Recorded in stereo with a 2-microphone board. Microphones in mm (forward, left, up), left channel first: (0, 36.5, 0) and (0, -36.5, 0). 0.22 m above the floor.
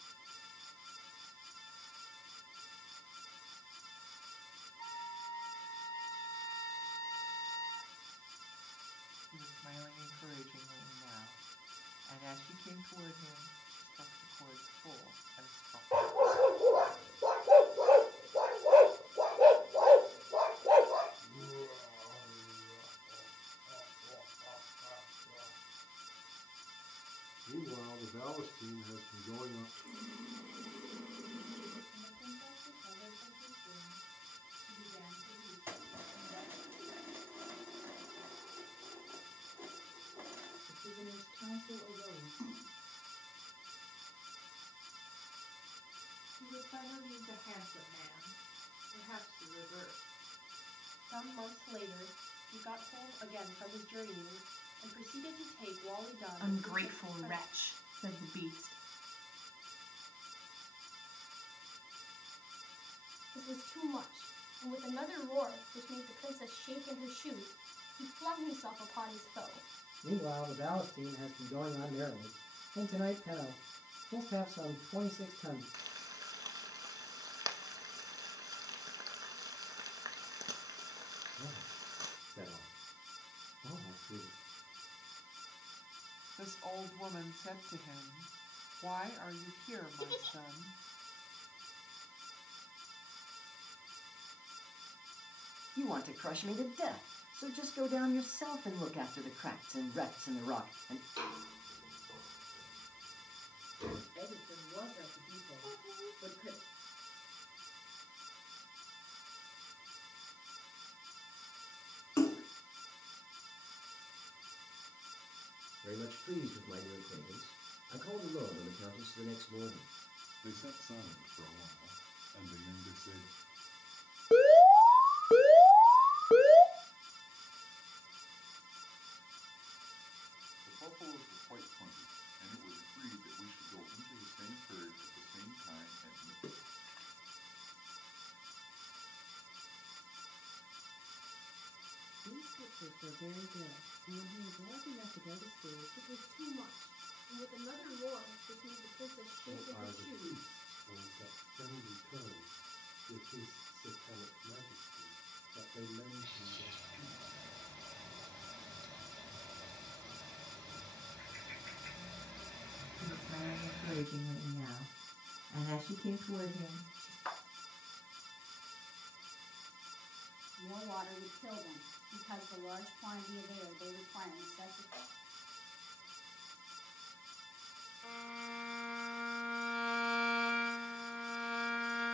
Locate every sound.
4.8 s a trumpet: 55° left (ahead or behind), 2.5 m
9.3 s a woman speaking: 15° right (ahead or behind), 0.9 m
15.9 s a dog barking: 60° right (ahead or behind), 3.5 m
21.2 s laughter: 40° left (ahead or behind), 3 m
27.5 s a man speaking: 20° left (ahead or behind), 2 m
29.8 s a running tap: 20° right (ahead or behind), 1.3 m
31.9 s a woman speaking: 70° right (ahead or behind), 4.5 m
35.7 s keys jangling: 35° right (ahead or behind), 1.1 m
40.7 s a woman speaking: 50° right (ahead or behind), 3 m
42.4 s a splash: 45° right (ahead or behind), 1.8 m
46.4 s a woman speaking: 25° left (ahead or behind), 1.6 m
51.1 s a woman speaking: 15° right (ahead or behind), 1.0 m
56.4 s a woman speaking: 30° right (ahead or behind), 1.2 m
63.4 s a woman speaking: 5° right (ahead or behind), 1.3 m
70.0 s a man speaking: 55° right (ahead or behind), 2 m
75.7 s frying: 65° right (ahead or behind), 0.7 m
81.4 s a man speaking: 55° right (ahead or behind), 3 m
86.4 s a woman speaking: 5° left (ahead or behind), 1.0 m
90.0 s a giggle: 65° left (ahead or behind), 0.7 m
95.8 s a man speaking: 20° right (ahead or behind), 1.2 m
101.2 s a door slam: 65° right (ahead or behind), 4 m
104.2 s a woman speaking: 5° left (ahead or behind), 3.5 m
105.6 s a child speaking: 50° right (ahead or behind), 1.9 m
112.2 s a splash: 40° left (ahead or behind), 0.7 m
115.8 s a man speaking: 45° right (ahead or behind), 2.5 m
120.4 s a man speaking: 65° right (ahead or behind), 2.5 m
124.3 s an alarm: 5° right (ahead or behind), 0.8 m
130.7 s a man speaking: 30° right (ahead or behind), 1.4 m
136.4 s a splash: 15° left (ahead or behind), 1.4 m
142.2 s a woman speaking: 30° right (ahead or behind), 3 m
146.0 s a woman speaking: 55° right (ahead or behind), 3 m
149.5 s a man speaking: 55° right (ahead or behind), 3 m
156.2 s a bird: 75° right (ahead or behind), 4 m
163.0 s a woman speaking: 35° right (ahead or behind), 2.5 m
167.2 s a clap: 15° left (ahead or behind), 1.8 m
170.6 s a woman speaking: 40° right (ahead or behind), 1.9 m
174.9 s a snare drum: 30° left (ahead or behind), 1.6 m
178.0 s a violin: 10° right (ahead or behind), 1.1 m